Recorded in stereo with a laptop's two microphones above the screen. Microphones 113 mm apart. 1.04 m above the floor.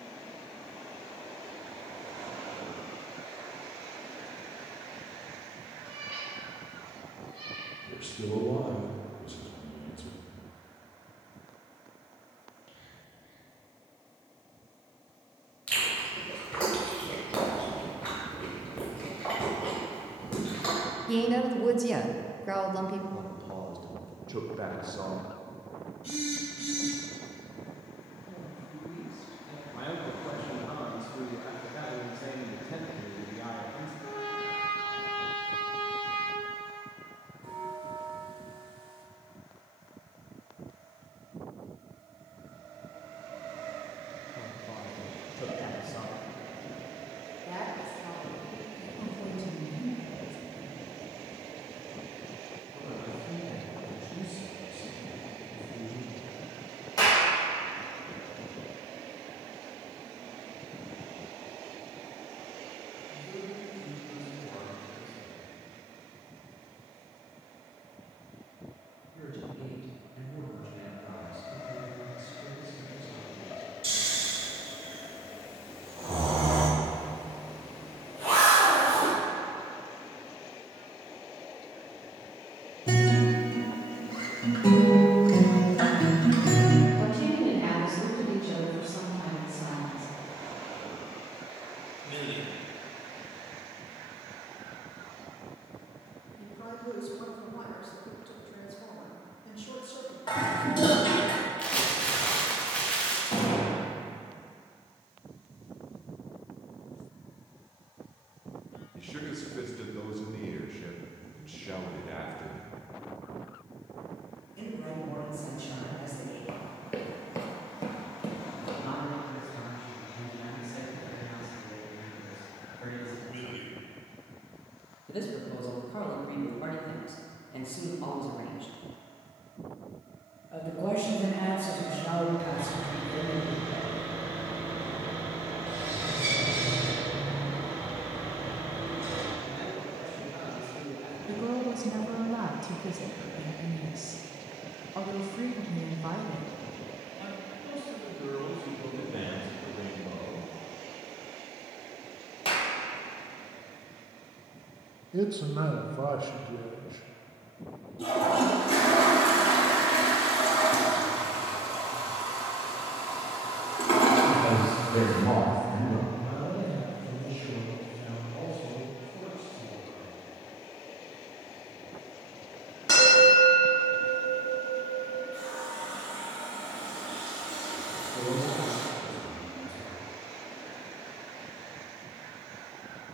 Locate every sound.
5.8 s a cat meowing: 10° right (ahead or behind), 1.4 m; by 7.7 s 50° right (ahead or behind), 1.6 m
7.9 s a man speaking: 55° left (ahead or behind), 1.0 m
12.4 s whispering: 70° left (ahead or behind), 2 m
15.7 s chewing: 10° left (ahead or behind), 1.4 m
21.1 s a woman speaking: centre (ahead or behind), 0.5 m
23.1 s a man speaking: 40° right (ahead or behind), 0.6 m
26.0 s a phone buzzing: 70° left (ahead or behind), 2 m
28.2 s a woman speaking: 60° left (ahead or behind), 1.7 m
29.7 s a man speaking: 20° left (ahead or behind), 0.8 m
34.0 s a trumpet: 55° left (ahead or behind), 0.9 m
37.4 s a bell: 50° right (ahead or behind), 0.8 m
44.4 s a man speaking: 30° left (ahead or behind), 0.5 m
47.5 s a woman speaking: 15° right (ahead or behind), 1.2 m
49.0 s a woman speaking: 60° left (ahead or behind), 1.2 m
52.7 s a man speaking: 55° right (ahead or behind), 2.5 m
57.0 s a clap: 35° left (ahead or behind), 1.5 m
63.1 s a man speaking: 20° left (ahead or behind), 2.5 m
69.1 s a man speaking: 75° left (ahead or behind), 2.5 m
73.8 s snoring: 55° right (ahead or behind), 1.3 m
76.8 s a zipper: 20° left (ahead or behind), 1.8 m
82.9 s a guitar: 40° left (ahead or behind), 1.1 m
87.0 s a woman speaking: 30° right (ahead or behind), 1.9 m
92.0 s a man speaking: 60° right (ahead or behind), 1.1 m
96.4 s a woman speaking: 55° left (ahead or behind), 1.3 m
100.3 s dishes clattering: 45° left (ahead or behind), 0.9 m
101.6 s crumpling: 10° left (ahead or behind), 0.7 m
103.3 s a gunshot: 75° left (ahead or behind), 0.9 m
109.0 s a man speaking: centre (ahead or behind), 0.6 m
114.6 s a man speaking: 30° left (ahead or behind), 2.5 m
116.5 s running footsteps: centre (ahead or behind), 1.1 m; by 118.7 s 50° left (ahead or behind), 1.8 m
118.8 s a man speaking: 80° left, 1.7 m
123.2 s a man speaking: 70° left (ahead or behind), 0.9 m
125.1 s a man speaking: 55° left (ahead or behind), 1.3 m
130.5 s a man speaking: 20° left (ahead or behind), 0.9 m
132.6 s sawing: 20° right (ahead or behind), 1.2 m
139.4 s a man speaking: 65° left (ahead or behind), 1.6 m
141.3 s a woman speaking: 35° right (ahead or behind), 0.6 m
147.2 s a man speaking: 70° right (ahead or behind), 1.4 m
152.4 s a clap: 55° left (ahead or behind), 0.6 m
155.1 s a man speaking: 40° right (ahead or behind), 0.6 m
158.0 s a toilet flushing: 55° left (ahead or behind), 0.9 m
164.2 s a man speaking: 45° left (ahead or behind), 1.1 m
166.1 s a man speaking: 75° left (ahead or behind), 2.0 m
172.9 s a bell: 35° left (ahead or behind), 2.5 m
175.3 s a running tap: 15° left (ahead or behind), 2 m
177.9 s a man speaking: 40° right (ahead or behind), 1.9 m